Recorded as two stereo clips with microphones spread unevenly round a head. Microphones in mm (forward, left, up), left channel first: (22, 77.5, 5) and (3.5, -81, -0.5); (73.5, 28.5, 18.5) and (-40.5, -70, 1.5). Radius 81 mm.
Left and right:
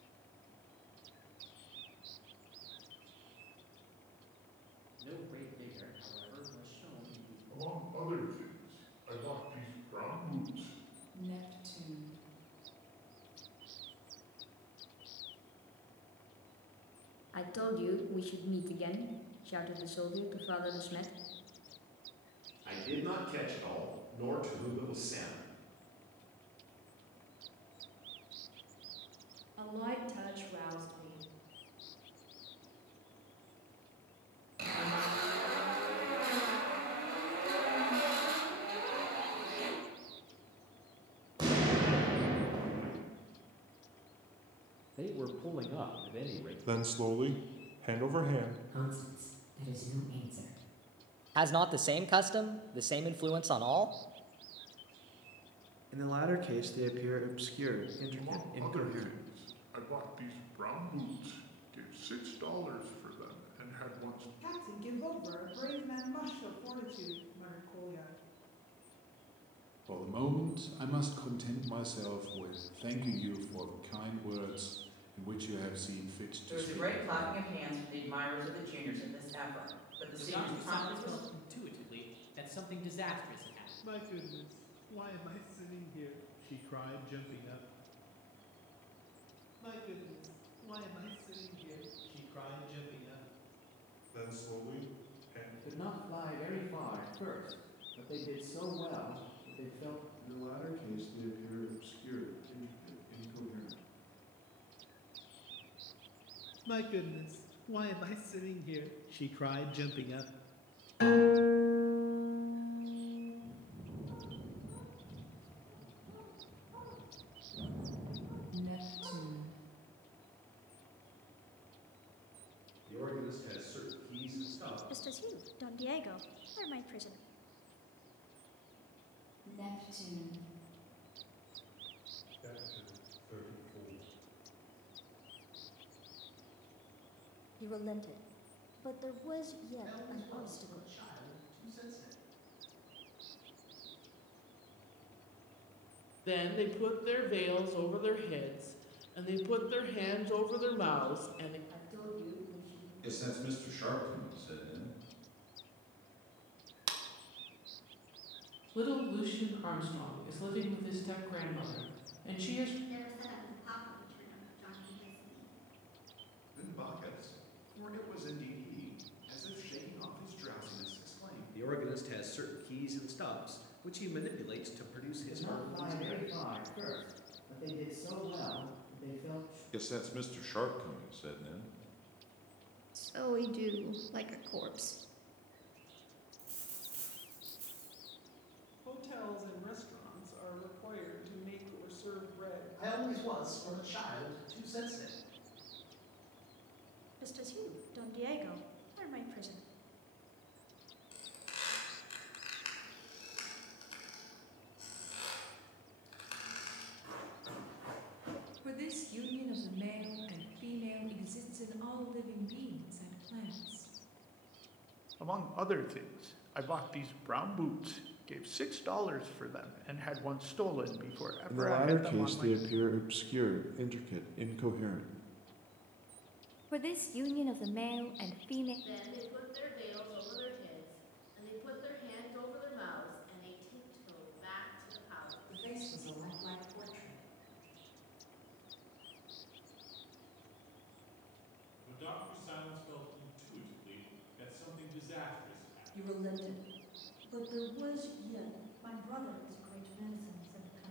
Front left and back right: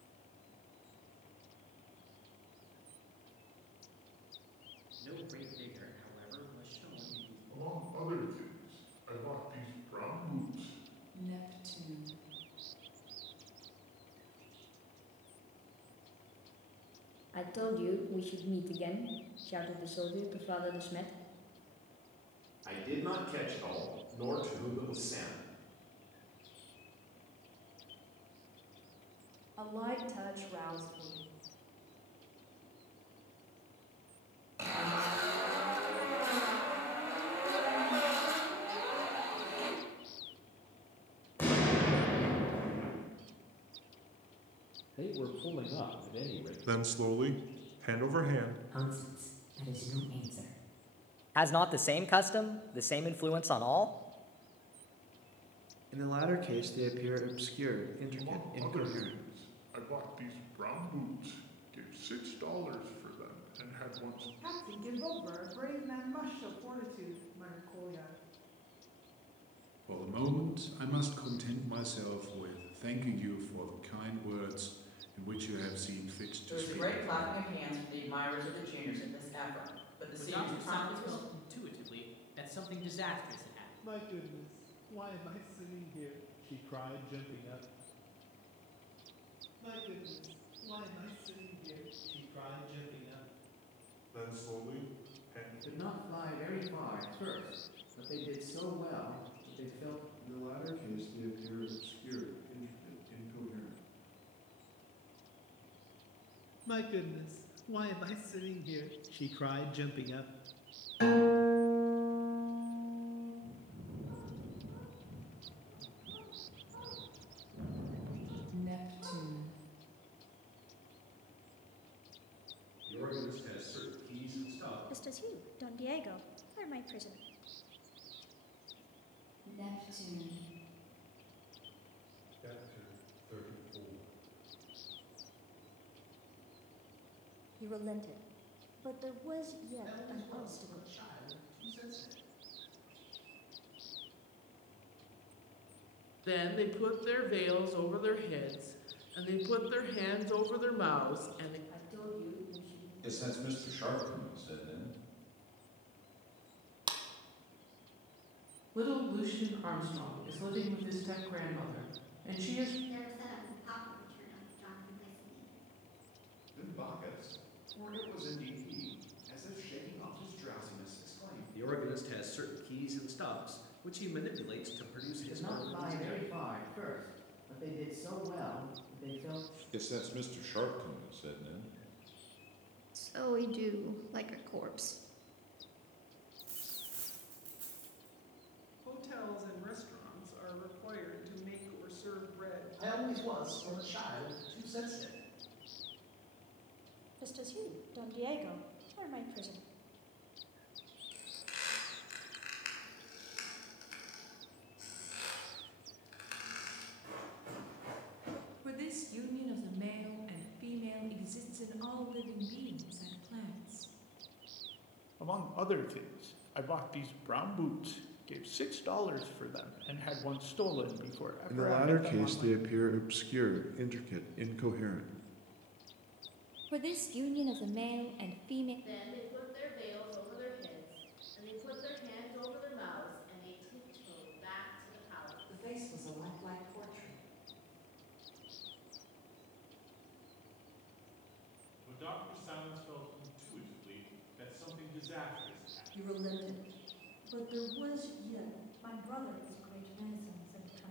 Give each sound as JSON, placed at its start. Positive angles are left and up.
{"t": 5.0, "sound": "a man speaking", "azimuth_deg": -165, "distance_m": 3.0}
{"t": 7.5, "sound": "a man speaking", "azimuth_deg": -155, "distance_m": 6.0}
{"t": 11.1, "sound": "a woman speaking", "azimuth_deg": -155, "distance_m": 3.5}
{"t": 17.3, "sound": "a woman speaking", "azimuth_deg": 95, "distance_m": 1.5}
{"t": 22.6, "sound": "a man speaking", "azimuth_deg": -65, "distance_m": 4.0}
{"t": 29.6, "sound": "a woman speaking", "azimuth_deg": -65, "distance_m": 2.5}
{"t": 34.6, "sound": "a zipper", "azimuth_deg": -65, "distance_m": 4.5}
{"t": 41.4, "sound": "an explosion", "azimuth_deg": -35, "distance_m": 3.0}
{"t": 45.0, "sound": "a man speaking", "azimuth_deg": -15, "distance_m": 1.0}
{"t": 46.7, "sound": "a man speaking", "azimuth_deg": -160, "distance_m": 0.8}
{"t": 48.7, "sound": "a woman speaking", "azimuth_deg": -50, "distance_m": 1.8}
{"t": 51.4, "sound": "a man speaking", "azimuth_deg": -35, "distance_m": 0.6}
{"t": 55.9, "sound": "a man speaking", "azimuth_deg": -120, "distance_m": 1.2}
{"t": 58.2, "sound": "a man speaking", "azimuth_deg": -115, "distance_m": 1.8}
{"t": 64.4, "sound": "a woman speaking", "azimuth_deg": 140, "distance_m": 2.0}
{"t": 69.9, "sound": "a man speaking", "azimuth_deg": -160, "distance_m": 1.3}
{"t": 76.5, "sound": "a woman speaking", "azimuth_deg": -25, "distance_m": 5.5}
{"t": 80.2, "sound": "a man speaking", "azimuth_deg": 45, "distance_m": 1.5}
{"t": 83.8, "sound": "a man speaking", "azimuth_deg": 115, "distance_m": 0.9}
{"t": 89.6, "sound": "a man speaking", "azimuth_deg": 165, "distance_m": 2.0}
{"t": 94.1, "sound": "a man speaking", "azimuth_deg": 120, "distance_m": 4.5}
{"t": 95.5, "sound": "a man speaking", "azimuth_deg": 25, "distance_m": 1.8}
{"t": 100.2, "sound": "a man speaking", "azimuth_deg": 75, "distance_m": 2.5}
{"t": 106.7, "sound": "a man speaking", "azimuth_deg": 50, "distance_m": 0.6}
{"t": 111.0, "sound": "a guitar", "azimuth_deg": 65, "distance_m": 3.5}
{"t": 113.4, "sound": "a bird", "azimuth_deg": -165, "distance_m": 2.5}
{"t": 118.5, "sound": "a woman speaking", "azimuth_deg": -105, "distance_m": 1.2}
{"t": 122.9, "sound": "a man speaking", "azimuth_deg": -165, "distance_m": 6.0}
{"t": 124.9, "sound": "a woman speaking", "azimuth_deg": 70, "distance_m": 0.7}
{"t": 129.4, "sound": "a woman speaking", "azimuth_deg": 165, "distance_m": 3.0}
{"t": 132.4, "sound": "a man speaking", "azimuth_deg": 155, "distance_m": 5.5}
{"t": 137.6, "sound": "a woman speaking", "azimuth_deg": 145, "distance_m": 0.8}
{"t": 139.8, "sound": "a man speaking", "azimuth_deg": -130, "distance_m": 4.5}
{"t": 146.3, "sound": "a woman speaking", "azimuth_deg": 35, "distance_m": 1.1}
{"t": 151.7, "sound": "a woman speaking", "azimuth_deg": -25, "distance_m": 2.5}
{"t": 153.0, "sound": "a man speaking", "azimuth_deg": -70, "distance_m": 4.5}
{"t": 156.9, "sound": "a clap", "azimuth_deg": -75, "distance_m": 1.3}
{"t": 158.8, "sound": "a woman speaking", "azimuth_deg": 150, "distance_m": 3.0}
{"t": 162.9, "sound": "a woman speaking", "azimuth_deg": 85, "distance_m": 4.5}
{"t": 166.6, "sound": "a man speaking", "azimuth_deg": 85, "distance_m": 3.0}
{"t": 171.6, "sound": "a man speaking", "azimuth_deg": 55, "distance_m": 1.6}
{"t": 175.2, "sound": "a man speaking", "azimuth_deg": 135, "distance_m": 2.5}
{"t": 179.7, "sound": "a man speaking", "azimuth_deg": 165, "distance_m": 1.0}
{"t": 182.9, "sound": "a woman speaking", "azimuth_deg": -125, "distance_m": 0.9}
{"t": 186.4, "sound": "a dropped coin", "azimuth_deg": -150, "distance_m": 4.0}
{"t": 188.8, "sound": "a woman speaking", "azimuth_deg": 30, "distance_m": 1.7}
{"t": 192.8, "sound": "a man speaking", "azimuth_deg": 155, "distance_m": 5.0}
{"t": 197.2, "sound": "a woman speaking", "azimuth_deg": -80, "distance_m": 1.4}
{"t": 201.1, "sound": "a squeak", "azimuth_deg": 30, "distance_m": 2.5}
{"t": 207.0, "sound": "running footsteps", "azimuth_deg": -105, "distance_m": 6.0}
{"t": 208.6, "sound": "a woman speaking", "azimuth_deg": -135, "distance_m": 1.2}
{"t": 215.2, "sound": "a man speaking", "azimuth_deg": -10, "distance_m": 1.0}
{"t": 221.5, "sound": "a man speaking", "azimuth_deg": -150, "distance_m": 0.8}
{"t": 226.7, "sound": "a woman speaking", "azimuth_deg": 160, "distance_m": 0.7}
{"t": 228.8, "sound": "a woman speaking", "azimuth_deg": 85, "distance_m": 3.5}
{"t": 235.5, "sound": "a woman speaking", "azimuth_deg": 105, "distance_m": 4.5}
{"t": 241.8, "sound": "a man speaking", "azimuth_deg": 135, "distance_m": 4.0}
{"t": 245.9, "sound": "a woman speaking", "azimuth_deg": -130, "distance_m": 3.0}
{"t": 248.8, "sound": "a woman speaking", "azimuth_deg": -35, "distance_m": 5.5}